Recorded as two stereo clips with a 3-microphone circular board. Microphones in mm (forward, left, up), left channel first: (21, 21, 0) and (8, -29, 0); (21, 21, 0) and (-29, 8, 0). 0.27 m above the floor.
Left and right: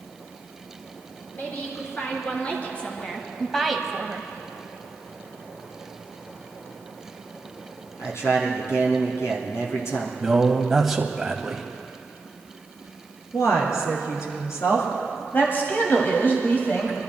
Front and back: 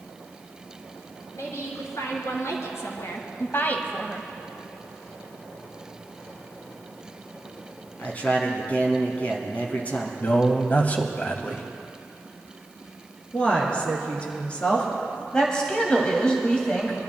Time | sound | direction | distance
1.3 | a woman speaking | 25° left | 4 m
8.0 | a man speaking | 70° left | 2.5 m
10.2 | a man speaking | 25° right | 1.4 m
13.3 | a woman speaking | 85° left | 3.5 m
15.3 | a woman speaking | 80° left | 1.4 m